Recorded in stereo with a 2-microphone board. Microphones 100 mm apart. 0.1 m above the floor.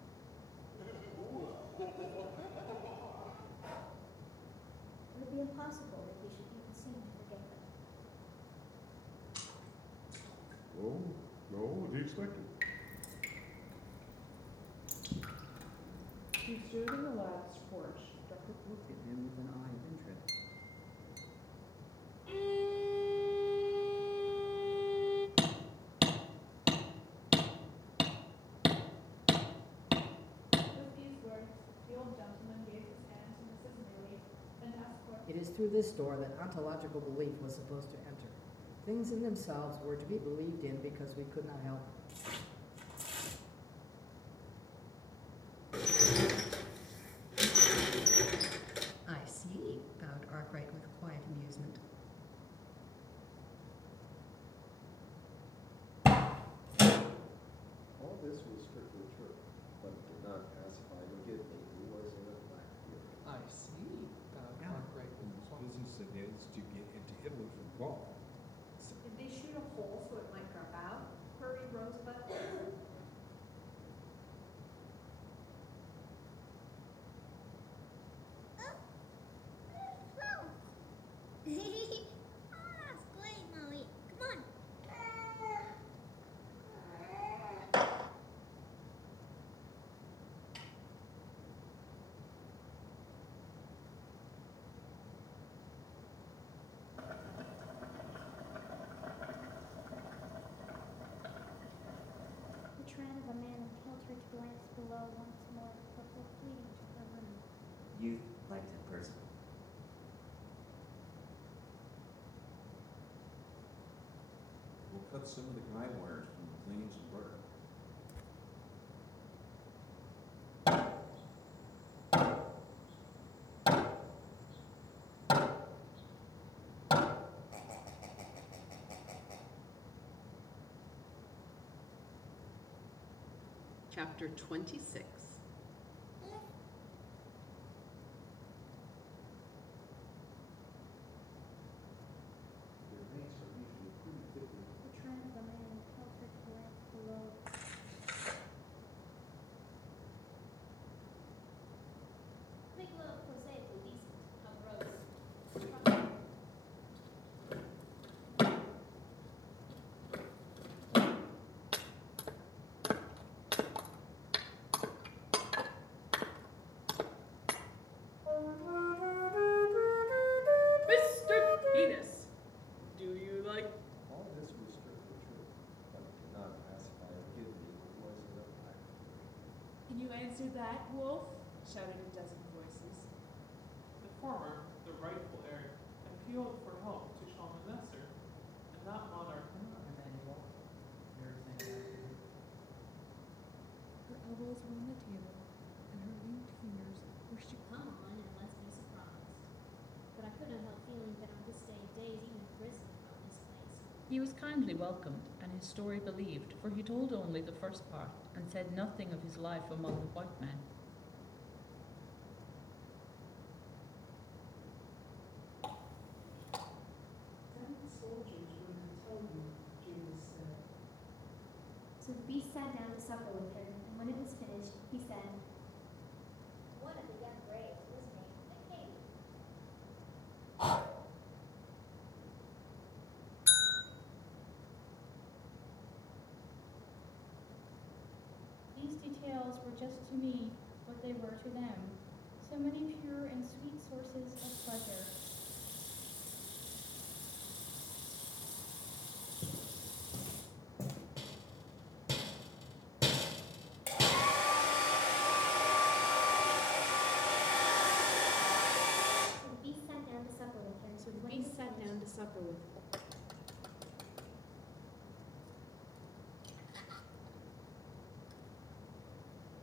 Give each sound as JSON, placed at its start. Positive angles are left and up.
{"t": 0.7, "sound": "laughter", "side_deg": 30, "distance_m": 1.6}
{"t": 3.6, "sound": "breathing", "side_deg": -15, "distance_m": 2.5}
{"t": 5.1, "sound": "a woman speaking", "side_deg": 30, "distance_m": 4.0}
{"t": 9.3, "sound": "a splash", "side_deg": -50, "distance_m": 4.5}
{"t": 10.7, "sound": "a man speaking", "side_deg": -40, "distance_m": 2.0}
{"t": 12.6, "sound": "dripping", "side_deg": -15, "distance_m": 1.9}
{"t": 16.4, "sound": "a woman speaking", "side_deg": 15, "distance_m": 2.0}
{"t": 18.5, "sound": "a man speaking", "side_deg": -20, "distance_m": 2.0}
{"t": 20.3, "sound": "a clink", "side_deg": -45, "distance_m": 1.0}
{"t": 22.3, "sound": "a violin", "side_deg": 15, "distance_m": 0.6}
{"t": 25.4, "sound": "hammering", "side_deg": -70, "distance_m": 1.3}
{"t": 30.8, "sound": "a woman speaking", "side_deg": 5, "distance_m": 7.0}
{"t": 35.3, "sound": "a man speaking", "side_deg": -30, "distance_m": 1.9}
{"t": 42.1, "sound": "tearing paper", "side_deg": -70, "distance_m": 1.5}
{"t": 45.7, "sound": "dishes clattering", "side_deg": 0, "distance_m": 0.9}
{"t": 49.1, "sound": "a woman speaking", "side_deg": 0, "distance_m": 1.6}
{"t": 56.0, "sound": "a door slam", "side_deg": -25, "distance_m": 1.4}
{"t": 58.0, "sound": "a man speaking", "side_deg": 15, "distance_m": 3.0}
{"t": 63.2, "sound": "a woman speaking", "side_deg": -50, "distance_m": 2.5}
{"t": 64.6, "sound": "a man speaking", "side_deg": -20, "distance_m": 2.0}
{"t": 69.0, "sound": "a woman speaking", "side_deg": -5, "distance_m": 7.5}
{"t": 72.3, "sound": "a cough", "side_deg": 40, "distance_m": 6.5}
{"t": 78.6, "sound": "a child speaking", "side_deg": 15, "distance_m": 1.0}
{"t": 84.8, "sound": "a cat meowing", "side_deg": -5, "distance_m": 5.0}
{"t": 87.7, "sound": "a gunshot", "side_deg": -50, "distance_m": 0.6}
{"t": 90.5, "sound": "a snare drum", "side_deg": 5, "distance_m": 4.0}
{"t": 97.0, "sound": "boiling", "side_deg": -30, "distance_m": 2.0}
{"t": 102.8, "sound": "a woman speaking", "side_deg": 5, "distance_m": 3.0}
{"t": 107.9, "sound": "a man speaking", "side_deg": -30, "distance_m": 4.5}
{"t": 114.9, "sound": "a man speaking", "side_deg": -20, "distance_m": 3.5}
{"t": 118.1, "sound": "tearing paper", "side_deg": 20, "distance_m": 0.5}
{"t": 120.7, "sound": "hammering", "side_deg": 50, "distance_m": 3.0}
{"t": 127.5, "sound": "a squeak", "side_deg": 55, "distance_m": 3.0}
{"t": 133.9, "sound": "a woman speaking", "side_deg": -10, "distance_m": 1.2}
{"t": 136.2, "sound": "a child speaking", "side_deg": 5, "distance_m": 0.8}
{"t": 142.9, "sound": "a man speaking", "side_deg": 25, "distance_m": 3.0}
{"t": 144.8, "sound": "a woman speaking", "side_deg": -25, "distance_m": 1.6}
{"t": 147.5, "sound": "tearing paper", "side_deg": -75, "distance_m": 1.9}
{"t": 152.8, "sound": "a woman speaking", "side_deg": 15, "distance_m": 6.0}
{"t": 154.8, "sound": "a drawer", "side_deg": 55, "distance_m": 2.0}
{"t": 161.7, "sound": "chopping", "side_deg": -75, "distance_m": 0.9}
{"t": 168.3, "sound": "a flute", "side_deg": -55, "distance_m": 1.2}
{"t": 170.9, "sound": "a shout", "side_deg": -10, "distance_m": 1.2}
{"t": 174.1, "sound": "a man speaking", "side_deg": -40, "distance_m": 3.0}
{"t": 179.9, "sound": "a woman speaking", "side_deg": -50, "distance_m": 1.8}
{"t": 184.0, "sound": "a woman speaking", "side_deg": -15, "distance_m": 6.0}
{"t": 189.5, "sound": "a man speaking", "side_deg": 10, "distance_m": 3.0}
{"t": 191.6, "sound": "dishes clattering", "side_deg": -70, "distance_m": 2.0}
{"t": 194.1, "sound": "a woman speaking", "side_deg": 0, "distance_m": 1.4}
{"t": 197.7, "sound": "a woman speaking", "side_deg": -50, "distance_m": 2.0}
{"t": 204.1, "sound": "a woman speaking", "side_deg": -5, "distance_m": 1.3}
{"t": 209.8, "sound": "a whoosh", "side_deg": -15, "distance_m": 4.5}
{"t": 215.6, "sound": "a running tap", "side_deg": 20, "distance_m": 1.9}
{"t": 217.5, "sound": "a woman speaking", "side_deg": 35, "distance_m": 7.0}
{"t": 222.0, "sound": "a woman speaking", "side_deg": 25, "distance_m": 5.0}
{"t": 226.8, "sound": "a woman speaking", "side_deg": -70, "distance_m": 8.0}
{"t": 230.6, "sound": "breathing", "side_deg": 65, "distance_m": 1.0}
{"t": 233.5, "sound": "a bell", "side_deg": -20, "distance_m": 0.8}
{"t": 238.8, "sound": "a woman speaking", "side_deg": -40, "distance_m": 2.5}
{"t": 244.3, "sound": "a running tap", "side_deg": 50, "distance_m": 5.5}
{"t": 249.4, "sound": "footsteps", "side_deg": 70, "distance_m": 2.5}
{"t": 251.2, "sound": "a rattle", "side_deg": -35, "distance_m": 1.5}
{"t": 253.9, "sound": "a hair dryer", "side_deg": 20, "distance_m": 4.5}
{"t": 259.4, "sound": "a woman speaking", "side_deg": -45, "distance_m": 2.5}
{"t": 261.0, "sound": "a woman speaking", "side_deg": -35, "distance_m": 1.6}
{"t": 262.8, "sound": "a crack", "side_deg": -45, "distance_m": 1.1}